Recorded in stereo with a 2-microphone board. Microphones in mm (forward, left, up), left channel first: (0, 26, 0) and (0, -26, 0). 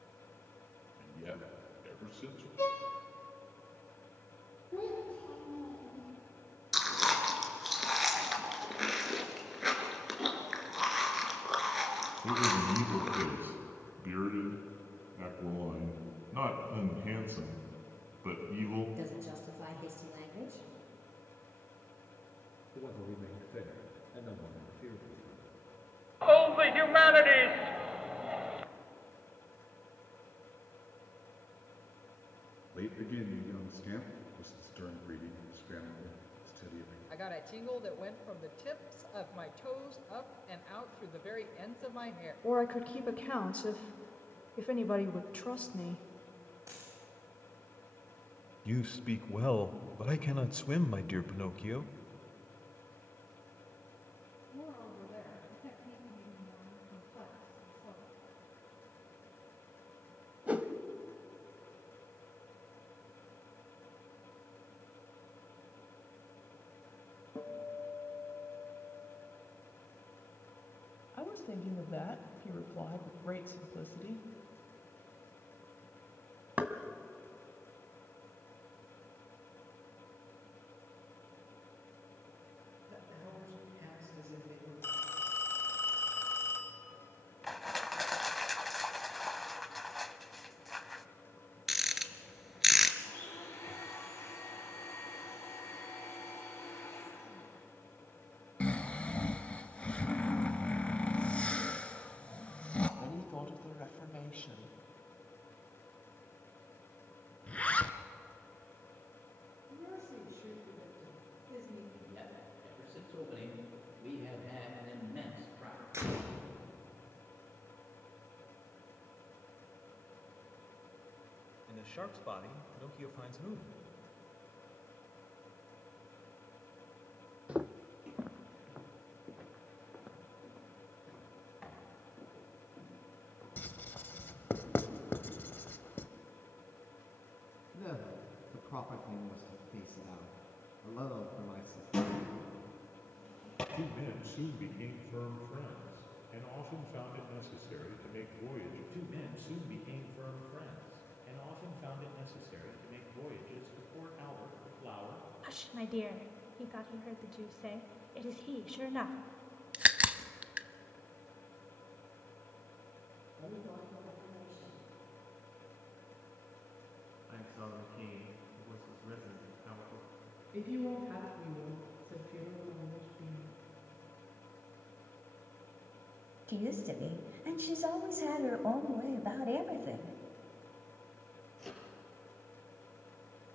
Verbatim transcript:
And yet, ever since... Those are the Niebuhr kids. Bearded, aquiline, not unhandsome, but evil. Does it justify hasty language? Whoever remained fair, and no one interfered with her. Oh, the humanities! Late beginning, young scamp, was the stern greeting of his grandmother, steady. I got a tingle that went from the tips of my toes up and out through the very ends of my hair. Or I could keep accounts if, if anybody would trust me. You speak well, but I cannot swim, my dear Pinocchio. More over there. The technique may be more complex and subtle. I was thinking of that, he replied with great simplicity. Of the Reformation. Mercy should be lifted. Disney. Yep. Ever since opening, we have had an immense crowd. In the shark's body, Pinocchio finds whom? Never. The proper thing was to face it out. A love for my sister. The two men soon became firm friends, and often found it necessary to make voyages. The two men soon became firm friends, and often found it necessary to make voyages to Port Albert for flour. Hush, my dear, he thought he heard the Jew say. It is he, sure enough. Any thought of the Reformation? I am Solomon Kane. The voice is resonant and powerful. If you won't have it, we will, said Fyodor Ivanovich beaming. She used to be, and she's always had her own way about everything.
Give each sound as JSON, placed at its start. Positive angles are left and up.
{"t": 1.0, "sound": "a man speaking", "side_deg": -10, "distance_m": 6.0}
{"t": 2.6, "sound": "a violin", "side_deg": 55, "distance_m": 5.5}
{"t": 4.7, "sound": "a child speaking", "side_deg": 25, "distance_m": 6.0}
{"t": 6.7, "sound": "chewing", "side_deg": 0, "distance_m": 2.5}
{"t": 12.2, "sound": "a man speaking", "side_deg": -45, "distance_m": 3.0}
{"t": 19.0, "sound": "a woman speaking", "side_deg": -60, "distance_m": 5.0}
{"t": 22.8, "sound": "a man speaking", "side_deg": 40, "distance_m": 4.5}
{"t": 26.2, "sound": "a shout", "side_deg": -15, "distance_m": 1.2}
{"t": 32.7, "sound": "a man speaking", "side_deg": 50, "distance_m": 4.0}
{"t": 37.1, "sound": "a woman speaking", "side_deg": 25, "distance_m": 1.0}
{"t": 42.4, "sound": "a woman speaking", "side_deg": 30, "distance_m": 1.0}
{"t": 46.7, "sound": "a dropped coin", "side_deg": -85, "distance_m": 7.0}
{"t": 48.6, "sound": "a man speaking", "side_deg": 20, "distance_m": 0.9}
{"t": 54.5, "sound": "a woman speaking", "side_deg": 35, "distance_m": 5.5}
{"t": 60.5, "sound": "a whoosh", "side_deg": -30, "distance_m": 1.1}
{"t": 67.3, "sound": "a guitar", "side_deg": 40, "distance_m": 4.0}
{"t": 71.1, "sound": "a woman speaking", "side_deg": 45, "distance_m": 1.7}
{"t": 76.6, "sound": "knocking", "side_deg": -35, "distance_m": 1.4}
{"t": 82.9, "sound": "a man speaking", "side_deg": -75, "distance_m": 7.5}
{"t": 84.8, "sound": "a phone ringing", "side_deg": 50, "distance_m": 1.3}
{"t": 87.4, "sound": "crushing", "side_deg": 0, "distance_m": 0.8}
{"t": 91.7, "sound": "a rattle", "side_deg": -5, "distance_m": 1.2}
{"t": 93.0, "sound": "a blender", "side_deg": 65, "distance_m": 4.0}
{"t": 98.6, "sound": "snoring", "side_deg": 25, "distance_m": 1.0}
{"t": 103.0, "sound": "a woman speaking", "side_deg": 25, "distance_m": 1.9}
{"t": 107.5, "sound": "a zipper", "side_deg": 30, "distance_m": 1.0}
{"t": 109.7, "sound": "a woman speaking", "side_deg": -80, "distance_m": 7.0}
{"t": 111.9, "sound": "a man speaking", "side_deg": -40, "distance_m": 7.0}
{"t": 115.9, "sound": "a gunshot", "side_deg": -60, "distance_m": 3.5}
{"t": 121.7, "sound": "a man speaking", "side_deg": 20, "distance_m": 1.6}
{"t": 127.5, "sound": "footsteps", "side_deg": -25, "distance_m": 0.6}
{"t": 133.6, "sound": "writing", "side_deg": 45, "distance_m": 0.8}
{"t": 137.7, "sound": "a man speaking", "side_deg": 35, "distance_m": 2.5}
{"t": 141.9, "sound": "a door slam", "side_deg": 15, "distance_m": 5.0}
{"t": 143.7, "sound": "a man speaking", "side_deg": 50, "distance_m": 5.0}
{"t": 148.9, "sound": "a man speaking", "side_deg": -45, "distance_m": 5.0}
{"t": 155.4, "sound": "a woman speaking", "side_deg": -10, "distance_m": 1.0}
{"t": 159.7, "sound": "a crack", "side_deg": -30, "distance_m": 0.7}
{"t": 163.4, "sound": "a woman speaking", "side_deg": -50, "distance_m": 8.0}
{"t": 167.3, "sound": "a man speaking", "side_deg": -35, "distance_m": 3.0}
{"t": 170.5, "sound": "a woman speaking", "side_deg": -35, "distance_m": 5.5}
{"t": 176.5, "sound": "a woman speaking", "side_deg": -50, "distance_m": 1.7}
{"t": 181.6, "sound": "a microwave", "side_deg": 5, "distance_m": 4.5}